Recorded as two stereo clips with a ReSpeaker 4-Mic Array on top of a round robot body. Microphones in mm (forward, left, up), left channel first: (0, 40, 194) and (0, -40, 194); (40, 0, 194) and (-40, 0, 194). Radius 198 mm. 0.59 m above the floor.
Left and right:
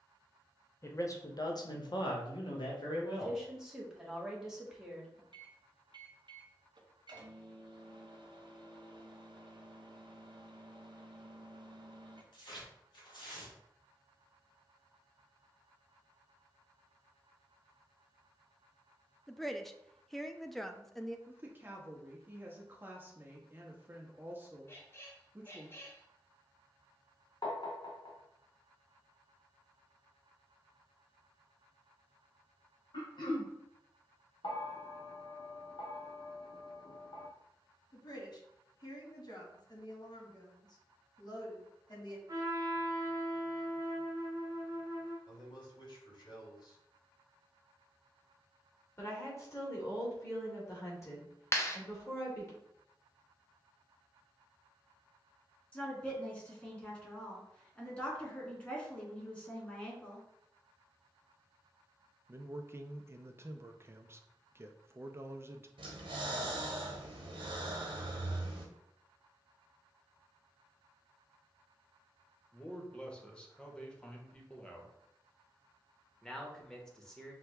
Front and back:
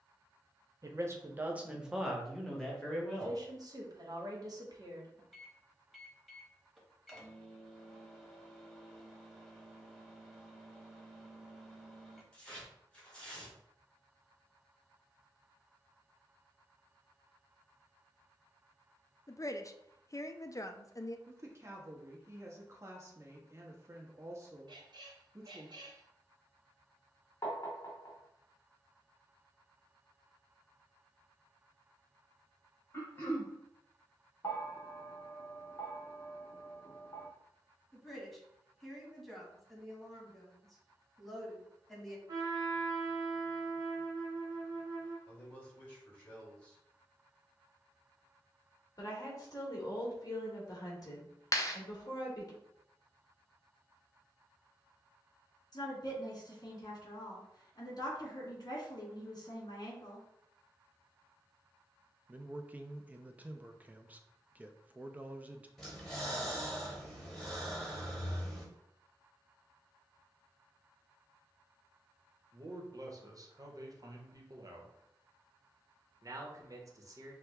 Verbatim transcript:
It rinsed with Dodson and Fogg. You know that very well. Fish and soup had already disappeared. The British, hearing the drums and the... With the cavalry, he has a classmate and a friend also, which will... The British, hearing the drums and the alarm guns, loaded, and the... How they must wish for shells. But I had still the old feeling of the hunted, and before I began... It's not a bit nice to faint after all, and the doctor hurt me dreadfully when he was setting my ankle. Men working in the timber camps get four dollars a day. Lord bless us, how they find people out. Now commits to serious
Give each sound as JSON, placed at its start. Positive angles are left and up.
{"t": 0.8, "sound": "a man speaking", "azimuth_deg": 140, "distance_m": 1.1}
{"t": 3.1, "sound": "a woman speaking", "azimuth_deg": -175, "distance_m": 1.7}
{"t": 5.3, "sound": "a microwave", "azimuth_deg": -95, "distance_m": 1.3}
{"t": 12.3, "sound": "tearing paper", "azimuth_deg": 70, "distance_m": 2.5}
{"t": 19.3, "sound": "a woman speaking", "azimuth_deg": 5, "distance_m": 0.7}
{"t": 21.3, "sound": "a woman speaking", "azimuth_deg": -145, "distance_m": 1.5}
{"t": 24.7, "sound": "a squeak", "azimuth_deg": 150, "distance_m": 1.0}
{"t": 27.4, "sound": "tapping", "azimuth_deg": 50, "distance_m": 1.0}
{"t": 32.9, "sound": "throat clearing", "azimuth_deg": 60, "distance_m": 0.5}
{"t": 34.4, "sound": "a bell", "azimuth_deg": 55, "distance_m": 0.7}
{"t": 37.9, "sound": "a woman speaking", "azimuth_deg": 85, "distance_m": 1.9}
{"t": 42.3, "sound": "a trumpet", "azimuth_deg": -140, "distance_m": 0.6}
{"t": 45.3, "sound": "a man speaking", "azimuth_deg": 65, "distance_m": 2.5}
{"t": 49.0, "sound": "a woman speaking", "azimuth_deg": 40, "distance_m": 2.0}
{"t": 51.5, "sound": "a clap", "azimuth_deg": 40, "distance_m": 0.9}
{"t": 55.7, "sound": "a woman speaking", "azimuth_deg": 20, "distance_m": 2.0}
{"t": 62.3, "sound": "a man speaking", "azimuth_deg": -125, "distance_m": 0.7}
{"t": 65.8, "sound": "breathing", "azimuth_deg": -90, "distance_m": 1.0}
{"t": 72.5, "sound": "a man speaking", "azimuth_deg": 165, "distance_m": 1.3}
{"t": 76.2, "sound": "a man speaking", "azimuth_deg": 170, "distance_m": 1.4}